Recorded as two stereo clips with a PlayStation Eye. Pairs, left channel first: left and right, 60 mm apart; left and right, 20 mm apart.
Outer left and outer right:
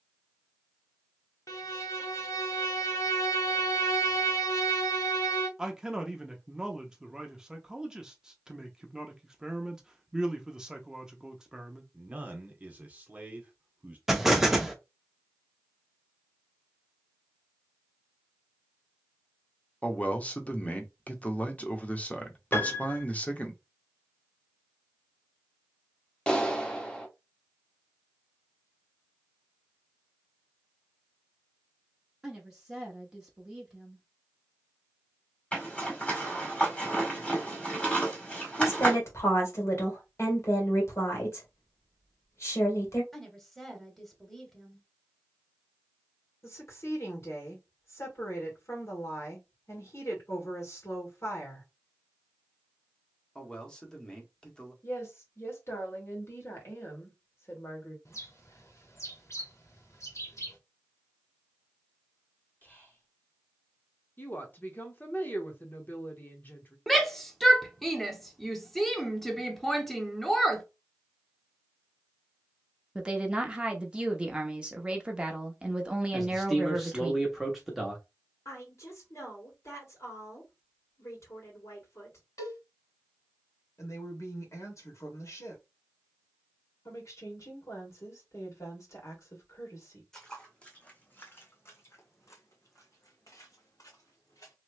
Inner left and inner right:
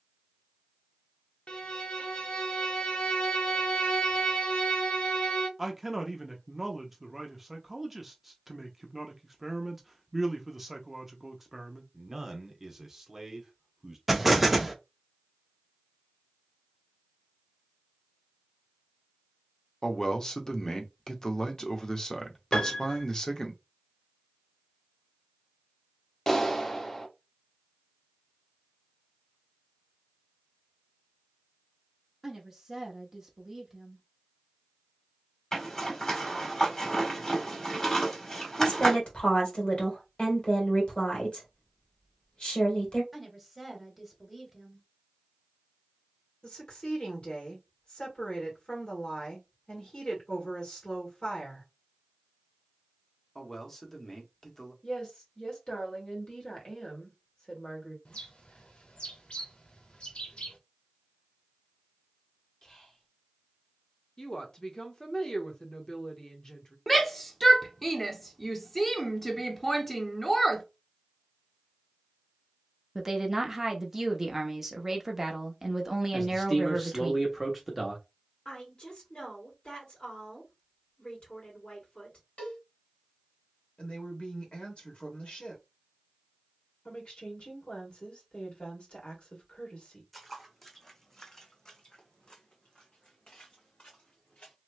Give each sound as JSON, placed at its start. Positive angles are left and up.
{"t": 1.5, "sound": "a violin", "side_deg": 70, "distance_m": 1.0}
{"t": 5.6, "sound": "a man speaking", "side_deg": -10, "distance_m": 0.7}
{"t": 11.9, "sound": "a man speaking", "side_deg": -25, "distance_m": 1.2}
{"t": 14.1, "sound": "an explosion", "side_deg": -5, "distance_m": 0.7}
{"t": 19.8, "sound": "a man speaking", "side_deg": 25, "distance_m": 0.9}
{"t": 22.5, "sound": "a piano", "side_deg": 40, "distance_m": 0.7}
{"t": 26.3, "sound": "a clap", "side_deg": 15, "distance_m": 0.9}
{"t": 32.2, "sound": "a woman speaking", "side_deg": -10, "distance_m": 1.0}
{"t": 35.5, "sound": "a zipper", "side_deg": 20, "distance_m": 1.8}
{"t": 38.6, "sound": "a woman speaking", "side_deg": 55, "distance_m": 1.9}
{"t": 43.1, "sound": "a woman speaking", "side_deg": 5, "distance_m": 1.5}
{"t": 46.4, "sound": "a woman speaking", "side_deg": 55, "distance_m": 2.0}
{"t": 53.4, "sound": "a man speaking", "side_deg": 15, "distance_m": 1.3}
{"t": 54.8, "sound": "a woman speaking", "side_deg": 45, "distance_m": 1.8}
{"t": 58.0, "sound": "a bird", "side_deg": 60, "distance_m": 1.0}
{"t": 62.6, "sound": "whispering", "side_deg": 35, "distance_m": 1.6}
{"t": 64.2, "sound": "a woman speaking", "side_deg": 35, "distance_m": 1.1}
{"t": 66.9, "sound": "a shout", "side_deg": 5, "distance_m": 0.9}
{"t": 73.0, "sound": "a woman speaking", "side_deg": -15, "distance_m": 0.9}
{"t": 76.1, "sound": "a man speaking", "side_deg": -5, "distance_m": 1.1}
{"t": 78.5, "sound": "a woman speaking", "side_deg": 60, "distance_m": 2.0}
{"t": 82.4, "sound": "a cowbell", "side_deg": 70, "distance_m": 2.0}
{"t": 83.8, "sound": "a woman speaking", "side_deg": 60, "distance_m": 1.8}
{"t": 86.8, "sound": "a woman speaking", "side_deg": 60, "distance_m": 1.9}
{"t": 90.1, "sound": "footsteps", "side_deg": 10, "distance_m": 1.3}